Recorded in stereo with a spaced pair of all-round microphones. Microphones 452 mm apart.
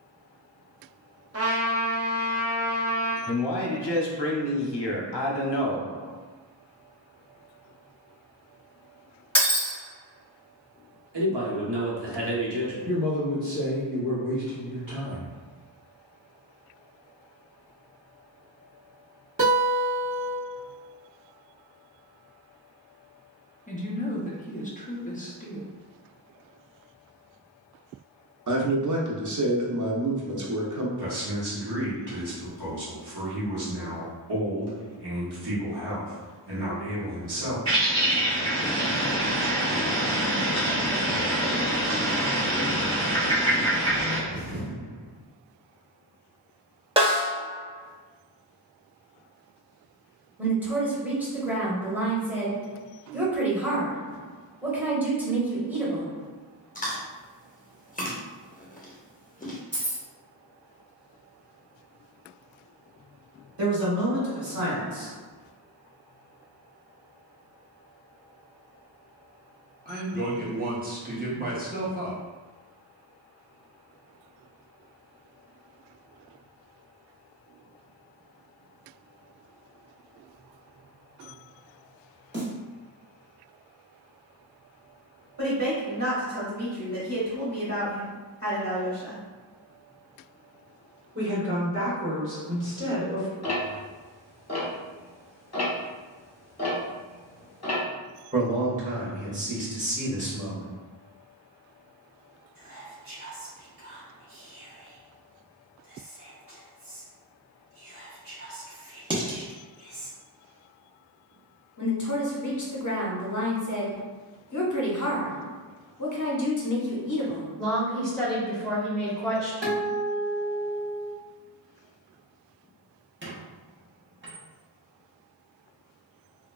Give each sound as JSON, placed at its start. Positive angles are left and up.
{"t": 1.3, "sound": "a trumpet", "side_deg": -35, "distance_m": 0.6}
{"t": 3.3, "sound": "a man speaking", "side_deg": 60, "distance_m": 0.6}
{"t": 9.3, "sound": "breaking glass", "side_deg": 10, "distance_m": 1.5}
{"t": 11.1, "sound": "a man speaking", "side_deg": -60, "distance_m": 0.9}
{"t": 12.8, "sound": "a man speaking", "side_deg": -25, "distance_m": 1.4}
{"t": 19.4, "sound": "a guitar", "side_deg": -40, "distance_m": 1.0}
{"t": 23.7, "sound": "a woman speaking", "side_deg": 20, "distance_m": 0.5}
{"t": 28.5, "sound": "a man speaking", "side_deg": -40, "distance_m": 0.5}
{"t": 31.0, "sound": "a man speaking", "side_deg": -60, "distance_m": 0.8}
{"t": 37.6, "sound": "a bird", "side_deg": 10, "distance_m": 1.1}
{"t": 44.3, "sound": "a thud", "side_deg": -30, "distance_m": 1.8}
{"t": 47.0, "sound": "a snare drum", "side_deg": -10, "distance_m": 0.8}
{"t": 50.4, "sound": "a woman speaking", "side_deg": -5, "distance_m": 1.0}
{"t": 56.8, "sound": "chewing", "side_deg": 20, "distance_m": 0.5}
{"t": 59.7, "sound": "keys jangling", "side_deg": -25, "distance_m": 1.4}
{"t": 63.6, "sound": "a man speaking", "side_deg": -55, "distance_m": 1.1}
{"t": 69.8, "sound": "a man speaking", "side_deg": -20, "distance_m": 0.7}
{"t": 82.3, "sound": "a snare drum", "side_deg": -25, "distance_m": 1.1}
{"t": 85.4, "sound": "a woman speaking", "side_deg": -40, "distance_m": 0.7}
{"t": 91.2, "sound": "a woman speaking", "side_deg": -25, "distance_m": 1.5}
{"t": 93.4, "sound": "ticking", "side_deg": 35, "distance_m": 0.9}
{"t": 98.3, "sound": "a man speaking", "side_deg": -15, "distance_m": 1.1}
{"t": 102.5, "sound": "whispering", "side_deg": -45, "distance_m": 1.4}
{"t": 109.1, "sound": "dishes clattering", "side_deg": -10, "distance_m": 0.6}
{"t": 111.8, "sound": "a woman speaking", "side_deg": 40, "distance_m": 0.7}
{"t": 117.6, "sound": "a woman speaking", "side_deg": 0, "distance_m": 1.0}
{"t": 119.6, "sound": "a guitar", "side_deg": -75, "distance_m": 0.9}
{"t": 123.2, "sound": "a squeak", "side_deg": -25, "distance_m": 0.6}